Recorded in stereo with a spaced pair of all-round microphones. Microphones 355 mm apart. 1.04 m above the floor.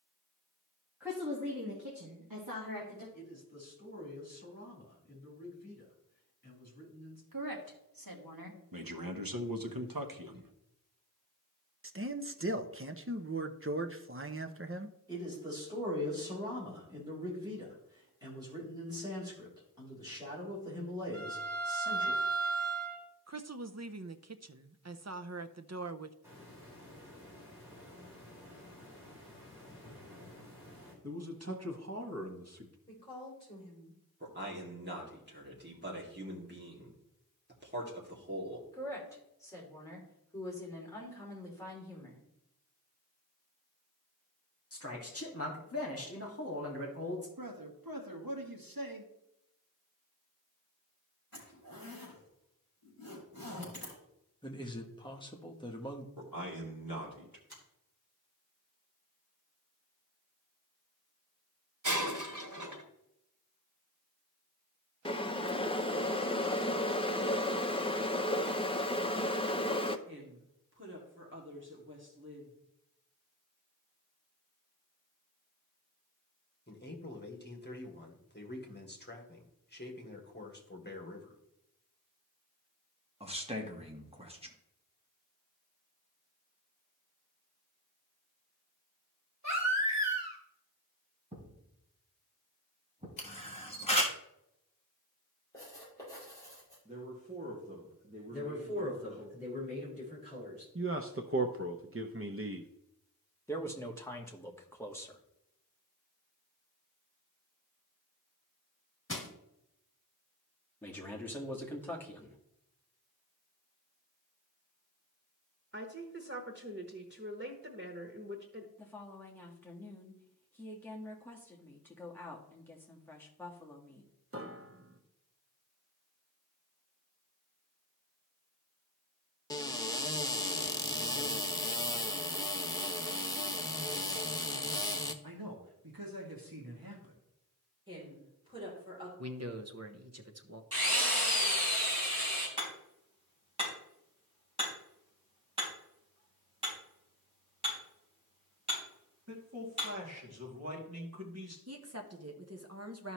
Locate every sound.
1.0 s a woman speaking: 5° right (ahead or behind), 1.7 m; by 3.0 s 80° right, 2.5 m
3.1 s a man speaking: 25° left (ahead or behind), 3.5 m
7.3 s a woman speaking: 70° right (ahead or behind), 1.7 m
8.7 s a man speaking: 70° right (ahead or behind), 1.0 m
11.8 s a man speaking: 35° right (ahead or behind), 0.6 m
15.1 s a man speaking: 10° right (ahead or behind), 4 m
21.1 s a violin: 40° right (ahead or behind), 4 m
23.3 s a woman speaking: 50° right (ahead or behind), 0.5 m
26.2 s a hiss: 5° right (ahead or behind), 4 m
31.0 s a man speaking: 45° right (ahead or behind), 1.3 m
32.9 s a woman speaking: 15° left (ahead or behind), 3 m
34.2 s a man speaking: 30° right (ahead or behind), 2.5 m
38.7 s a woman speaking: 10° left (ahead or behind), 3 m
44.7 s a man speaking: 40° left (ahead or behind), 1.7 m
47.4 s a man speaking: 75° right (ahead or behind), 1.5 m
51.3 s a zipper: 75° right (ahead or behind), 4 m
54.4 s a man speaking: 15° left (ahead or behind), 1.2 m
56.2 s a man speaking: 70° right (ahead or behind), 2 m
57.5 s a finger snap: 50° right (ahead or behind), 2.5 m
61.8 s breaking glass: 55° right (ahead or behind), 1.2 m
65.0 s boiling: 15° left (ahead or behind), 0.5 m
70.1 s a woman speaking: 35° right (ahead or behind), 1.9 m
76.7 s a man speaking: 30° left (ahead or behind), 1.6 m
83.2 s a man speaking: 15° right (ahead or behind), 1.3 m
89.4 s a baby crying: 50° right (ahead or behind), 2 m
91.3 s a thud: 20° right (ahead or behind), 2.5 m
93.2 s a camera shutter: 15° left (ahead or behind), 1.4 m
95.5 s writing: 10° left (ahead or behind), 5.5 m
96.8 s a man speaking: 20° right (ahead or behind), 1.8 m
98.3 s a man speaking: 20° left (ahead or behind), 5 m
100.8 s a man speaking: 40° right (ahead or behind), 0.5 m
103.5 s a man speaking: 10° left (ahead or behind), 1.1 m
109.1 s crushing: 35° left (ahead or behind), 1.7 m
110.8 s a man speaking: 5° left (ahead or behind), 1.6 m
115.7 s a woman speaking: 35° right (ahead or behind), 1.1 m
118.8 s a woman speaking: 5° left (ahead or behind), 1.4 m
124.3 s a piano: 40° right (ahead or behind), 0.9 m
129.5 s a cupboard door: 10° left (ahead or behind), 0.7 m
135.2 s a man speaking: 75° right (ahead or behind), 1.5 m
137.9 s a woman speaking: 15° right (ahead or behind), 3 m
139.2 s a man speaking: 45° right (ahead or behind), 0.8 m
140.7 s a drill: 40° right (ahead or behind), 3 m
142.6 s hammering: 15° right (ahead or behind), 4 m
149.3 s a man speaking: 45° right (ahead or behind), 2.5 m
151.7 s a woman speaking: 45° right (ahead or behind), 1.1 m